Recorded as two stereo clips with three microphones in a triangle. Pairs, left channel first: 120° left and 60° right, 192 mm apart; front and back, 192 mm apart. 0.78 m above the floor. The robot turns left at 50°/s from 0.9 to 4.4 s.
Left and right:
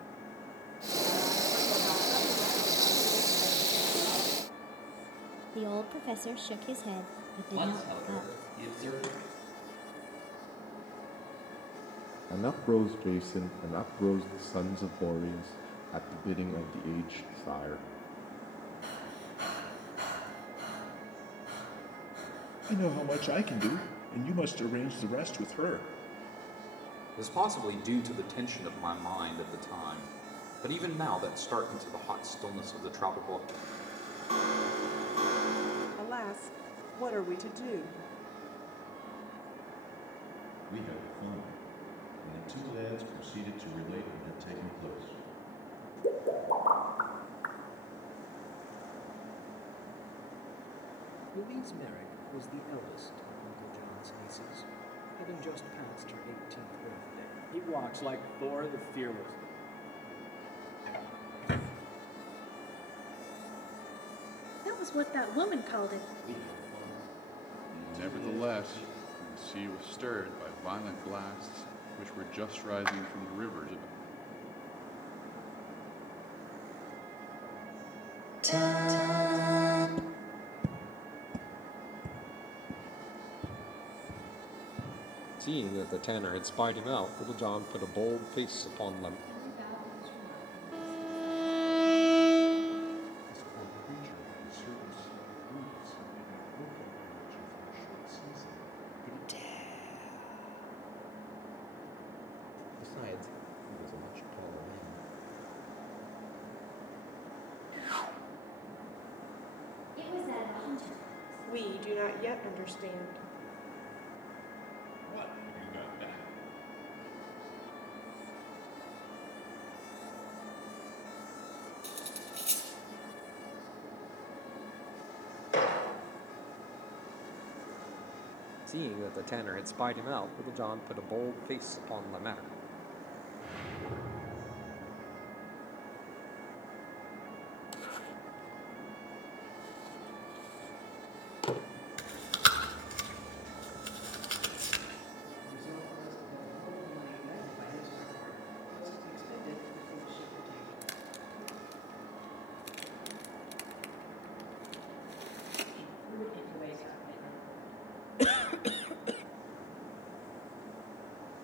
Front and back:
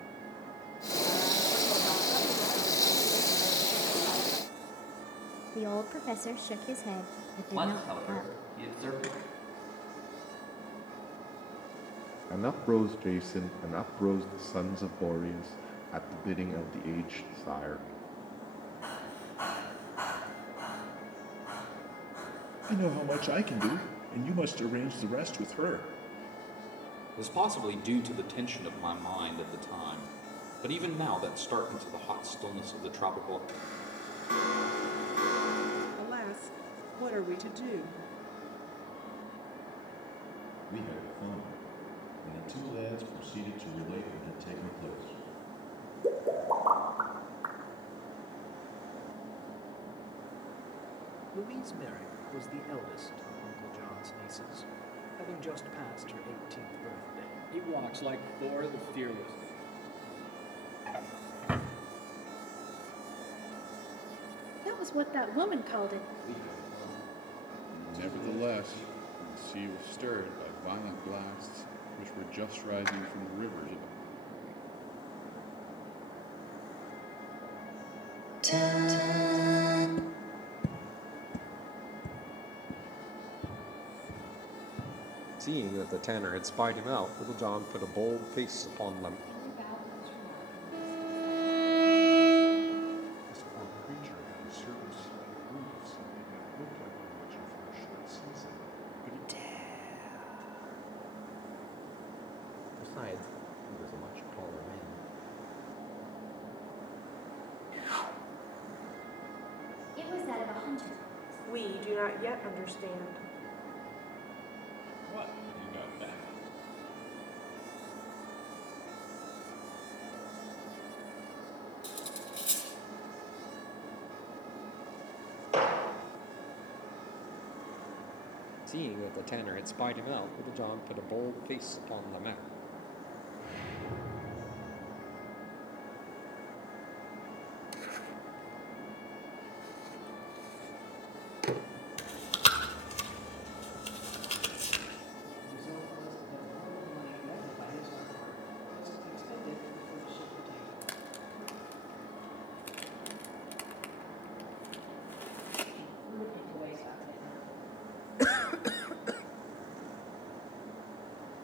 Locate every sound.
5.5 s a woman speaking: 60° right, 0.9 m
7.5 s a man speaking: 100° right, 6.5 m
9.0 s chopping: 175° left, 5 m
12.3 s a man speaking: 80° left, 1.0 m
18.8 s breathing: 75° right, 5 m
22.7 s a man speaking: 150° left, 1.3 m
27.2 s a man speaking: 130° right, 2.5 m
33.5 s a chime: 5° right, 7.5 m
36.0 s a woman speaking: 165° right, 1.5 m
40.7 s a man speaking: 45° right, 4.5 m
46.0 s a pop: 120° left, 2.5 m
51.3 s a man speaking: 90° left, 1.6 m
57.5 s a man speaking: 165° right, 1.9 m
60.9 s a drawer: 100° left, 1.0 m
64.7 s a woman speaking: 140° left, 1.6 m
66.2 s a man speaking: 15° right, 8.5 m
67.9 s a man speaking: 145° right, 1.3 m
72.8 s a clap: 20° left, 1.8 m
78.4 s singing: 140° right, 1.9 m
80.0 s footsteps: 10° right, 1.0 m; by 84.9 s 15° right, 5 m
85.4 s a man speaking: 125° left, 0.9 m
89.3 s a woman speaking: 45° right, 5 m
90.7 s a violin: 150° right, 1.1 m
93.3 s a man speaking: 90° left, 5.5 m
99.3 s whispering: 110° left, 1.0 m
102.8 s a man speaking: 100° right, 2.5 m
107.7 s a whoosh: 120° right, 1.3 m
110.0 s a woman speaking: 90° right, 5.5 m
111.5 s a woman speaking: 75° left, 3 m
115.0 s a man speaking: 125° left, 4 m
121.8 s cutlery clinking: 5° right, 4 m
125.5 s a gunshot: 125° left, 5 m
128.7 s a man speaking: 15° left, 0.7 m
133.4 s a whoosh: 145° right, 9 m
137.7 s a zipper: 175° left, 0.6 m
142.0 s chewing: 55° right, 1.9 m
145.5 s a man speaking: 60° right, 6.5 m
150.8 s a crack: 80° right, 1.5 m
155.7 s a woman speaking: 120° left, 5.5 m
158.2 s a cough: 70° left, 0.8 m